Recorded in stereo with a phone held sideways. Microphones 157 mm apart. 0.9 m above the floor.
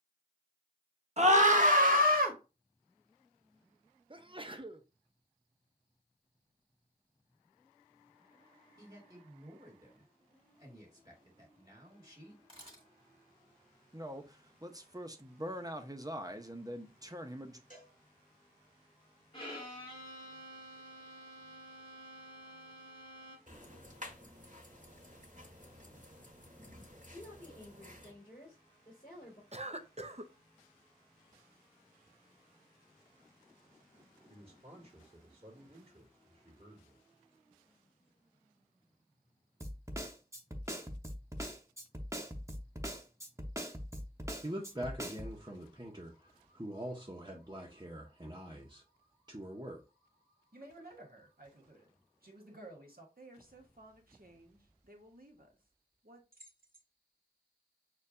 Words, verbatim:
He had ignored them, and he expected that now she... No, let's first burn out his eyes and then turn him a... Do not be angry, strangers. The sailor... He was conscious of a sudden interest as she heard this. He looked back again from the painter, who also had black hair and eyes, to her work. You may remember her, I concluded. She was the girl we saw. They are so fond of change, they will leave us. What?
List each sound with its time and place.
1.2 s a scream: 45° right (ahead or behind), 1.0 m; by 2.4 s 65° right (ahead or behind), 1.7 m
4.1 s a sneeze: 35° right (ahead or behind), 0.6 m
8.8 s a man speaking: 25° right (ahead or behind), 2 m
12.5 s a camera shutter: 35° right (ahead or behind), 1.7 m
13.9 s a man speaking: 25° right (ahead or behind), 0.6 m
17.7 s a cowbell: 55° left (ahead or behind), 3 m
19.3 s a violin: 40° left (ahead or behind), 3 m
23.5 s ticking: 55° right (ahead or behind), 1.2 m
27.1 s a woman speaking: 55° left (ahead or behind), 3 m
29.5 s a cough: 45° right (ahead or behind), 0.6 m
34.3 s a man speaking: 40° right (ahead or behind), 1.8 m
39.6 s a snare drum: 20° right (ahead or behind), 0.6 m
44.4 s a man speaking: 25° right (ahead or behind), 0.7 m
50.5 s a man speaking: 75° right (ahead or behind), 1.5 m
53.2 s a woman speaking: 70° right (ahead or behind), 1.1 m
56.3 s keys jangling: 70° right (ahead or behind), 1.3 m